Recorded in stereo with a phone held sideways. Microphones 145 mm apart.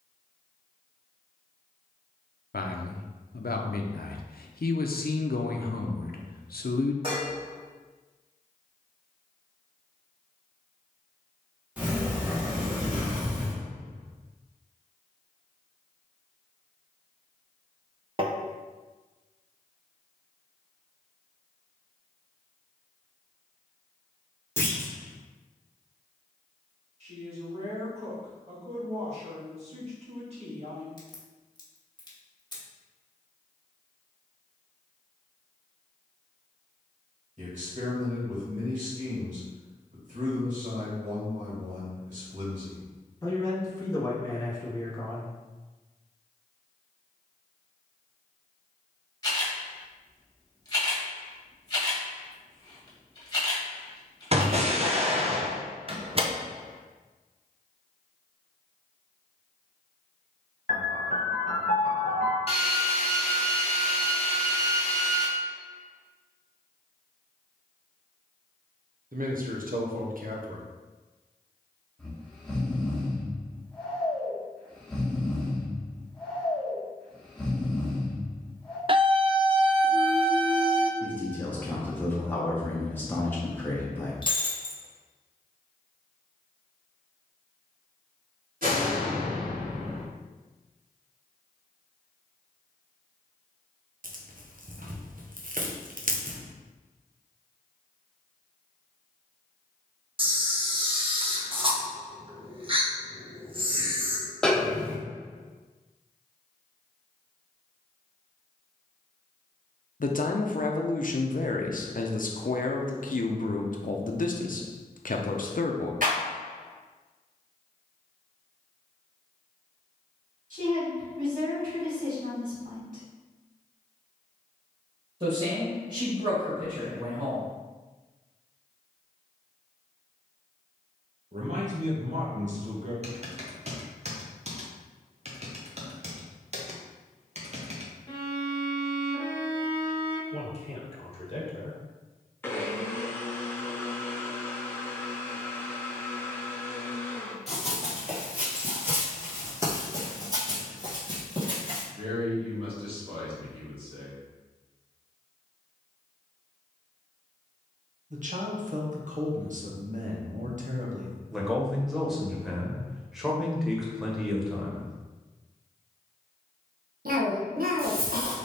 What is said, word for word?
Finally, about midnight, he was seen going homeward, saluting. She is a rare cook, a good washer, and will suit you to a T. I'm. He experimented with many schemes, but threw them aside one by one as flimsy. Tell your men to free the white man after we are gone. The minister has telephoned Capra. These details counted little, however, in the astonishment created by it. The time of revolution varies as the square of the cube root of the distance, Kepler's third law. She had reserved her decision on this point. So saying, she broke her pitcher and went home. Reminds me of Martin Stuttgart. One can't contradict her. Jerry, you must despise me, he would say. The child felt the coldness of men more terribly. Like all things else in Japan, shopping takes plenty of time. No, no.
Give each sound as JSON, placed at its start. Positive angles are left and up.
{"t": 2.5, "sound": "a man speaking", "side_deg": 85, "distance_m": 0.6}
{"t": 7.0, "sound": "dishes clattering", "side_deg": -40, "distance_m": 2.0}
{"t": 11.8, "sound": "a sliding door", "side_deg": -10, "distance_m": 1.3}
{"t": 18.2, "sound": "tapping", "side_deg": -35, "distance_m": 0.5}
{"t": 24.6, "sound": "a clunk", "side_deg": 15, "distance_m": 1.1}
{"t": 27.0, "sound": "a woman speaking", "side_deg": -45, "distance_m": 2.0}
{"t": 31.0, "sound": "a crack", "side_deg": 25, "distance_m": 1.2}
{"t": 37.4, "sound": "a man speaking", "side_deg": -50, "distance_m": 2.0}
{"t": 43.2, "sound": "a man speaking", "side_deg": 20, "distance_m": 1.7}
{"t": 49.2, "sound": "a camera shutter", "side_deg": 25, "distance_m": 1.4}
{"t": 54.3, "sound": "an explosion", "side_deg": -45, "distance_m": 0.7}
{"t": 55.9, "sound": "a door slam", "side_deg": -40, "distance_m": 0.6}
{"t": 60.7, "sound": "a piano", "side_deg": 65, "distance_m": 1.1}
{"t": 62.5, "sound": "a drill", "side_deg": 40, "distance_m": 1.0}
{"t": 69.1, "sound": "a man speaking", "side_deg": -65, "distance_m": 0.8}
{"t": 72.0, "sound": "snoring", "side_deg": 5, "distance_m": 1.4}
{"t": 78.9, "sound": "a scream", "side_deg": -35, "distance_m": 0.5}
{"t": 81.0, "sound": "a man speaking", "side_deg": 10, "distance_m": 0.9}
{"t": 84.2, "sound": "breaking glass", "side_deg": 30, "distance_m": 0.7}
{"t": 88.6, "sound": "a door slam", "side_deg": -65, "distance_m": 2.0}
{"t": 94.0, "sound": "tearing paper", "side_deg": -65, "distance_m": 0.7}
{"t": 100.2, "sound": "a camera shutter", "side_deg": -35, "distance_m": 0.9}
{"t": 104.4, "sound": "a snare drum", "side_deg": 5, "distance_m": 0.7}
{"t": 110.0, "sound": "a man speaking", "side_deg": 65, "distance_m": 0.6}
{"t": 116.0, "sound": "a clap", "side_deg": -65, "distance_m": 1.4}
{"t": 120.5, "sound": "a woman speaking", "side_deg": -60, "distance_m": 2.0}
{"t": 125.2, "sound": "a man speaking", "side_deg": -35, "distance_m": 1.8}
{"t": 131.3, "sound": "a man speaking", "side_deg": -55, "distance_m": 1.0}
{"t": 133.0, "sound": "typing on a keyboard", "side_deg": -45, "distance_m": 0.8}
{"t": 138.1, "sound": "a violin", "side_deg": 30, "distance_m": 1.2}
{"t": 140.3, "sound": "a man speaking", "side_deg": 45, "distance_m": 1.3}
{"t": 142.4, "sound": "a blender", "side_deg": 15, "distance_m": 0.7}
{"t": 147.5, "sound": "running footsteps", "side_deg": 0, "distance_m": 1.8}
{"t": 151.9, "sound": "a man speaking", "side_deg": -35, "distance_m": 1.6}
{"t": 158.1, "sound": "a man speaking", "side_deg": -55, "distance_m": 0.9}
{"t": 161.3, "sound": "a man speaking", "side_deg": 0, "distance_m": 1.2}
{"t": 167.1, "sound": "a cough", "side_deg": -80, "distance_m": 1.2}